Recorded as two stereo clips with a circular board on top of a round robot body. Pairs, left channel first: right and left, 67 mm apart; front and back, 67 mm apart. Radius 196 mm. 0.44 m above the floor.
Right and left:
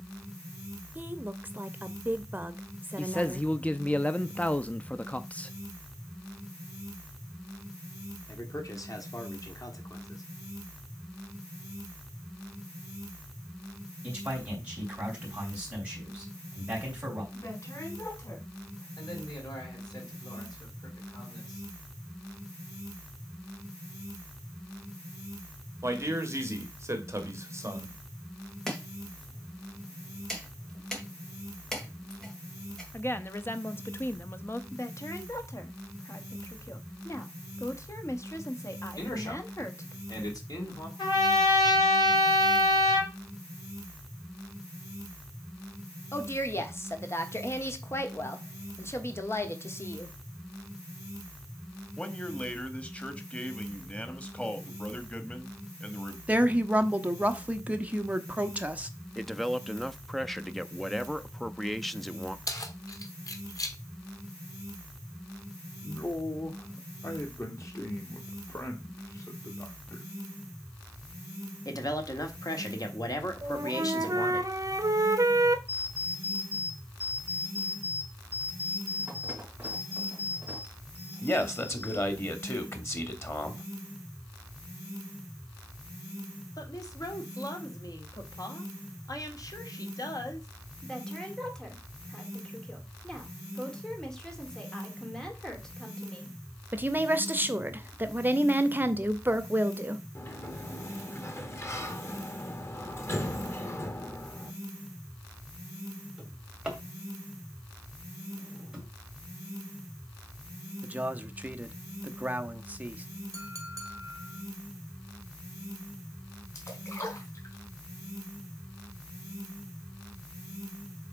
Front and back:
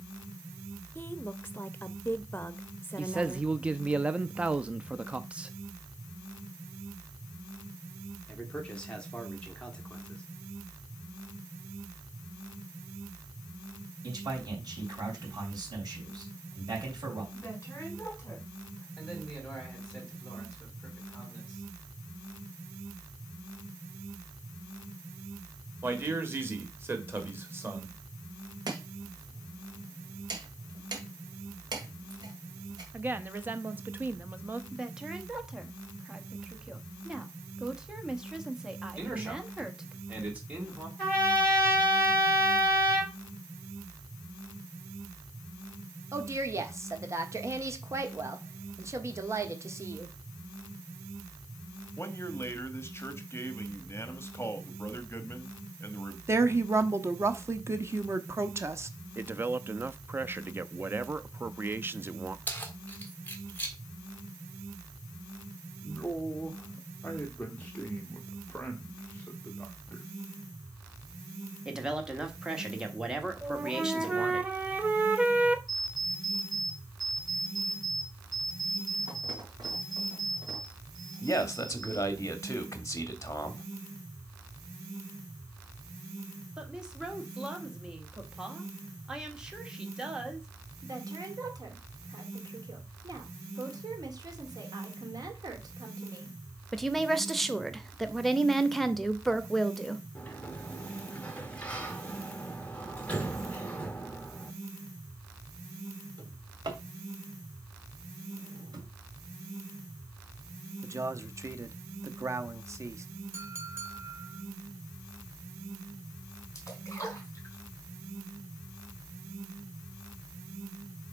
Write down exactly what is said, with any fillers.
He looks like a big bug, said he another. He says he will give me eleven thousand for the cops. Every purchase has far-reaching consequences. Inch by inch, he crouched upon his snowshoes and beckoned for Ron. Better and better. And then Leonora had said to Florence with perfect calmness, "My dear Zizi," said Tubby's son. Again, the resemblance between them was most... Better and better, cried Petruchio. Now, go to your mistress and say I command her to... And it's in... Oh dear, yes, said the doctor. Annie's quite well, and she'll be delighted to see you. One year later, this church gave a unanimous call to Brother Goodman, and the... Re- there he rumbled a roughly good-humored protest. It developed enough pressure to get whatever appropriations it wanted. No, I had been staying with a friend, said the doctor. It developed enough pressure to get whatever appropriations it wanted. Yes, that's a good idea too, conceded Tom. But Miss Rhodes loves me, Papa. I am sure she does. Better and better, cried Petruchio. Now, go to your mistress and say I command her to come to me. But you may rest assured that what any man can do, Burke will do. The jaws retreated. The growling ceased.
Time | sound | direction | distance
0.9 | a woman speaking | 40° left | 0.8 m
3.0 | a man speaking | 130° right | 0.7 m
8.3 | a man speaking | 75° right | 2.0 m
14.0 | a man speaking | 155° left | 4 m
17.3 | a woman speaking | 55° right | 4 m
19.0 | a man speaking | 75° right | 4 m
25.8 | a man speaking | 130° left | 1.8 m
28.7 | chopping | 175° right | 2 m
32.9 | a woman speaking | 130° right | 1.0 m
34.7 | a woman speaking | 105° right | 1.3 m
39.0 | a man speaking | 110° right | 3 m
41.0 | a trumpet | 70° right | 3 m
46.1 | a woman speaking | 135° right | 1.5 m
52.0 | a man speaking | 30° right | 1.5 m
56.3 | a woman speaking | 150° left | 1.1 m
59.1 | a man speaking | 175° right | 0.7 m
62.5 | keys jangling | 60° right | 1.5 m
65.8 | a man speaking | 65° right | 1.3 m
71.7 | a man speaking | 100° right | 1.7 m
73.4 | a flute | 110° left | 1.0 m
75.7 | an alarm clock | 155° left | 3 m
81.2 | a man speaking | 45° right | 1.6 m
86.6 | a woman speaking | 100° right | 1.9 m
90.8 | a woman speaking | 170° right | 3 m
96.7 | a woman speaking | 85° left | 1.0 m
100.2 | a sliding door | 65° right | 1.6 m
106.2 | a drawer | 170° left | 2 m
110.8 | a man speaking | 150° left | 1.0 m
113.3 | a clink | 125° left | 1.7 m
116.5 | a splash | 50° right | 3.5 m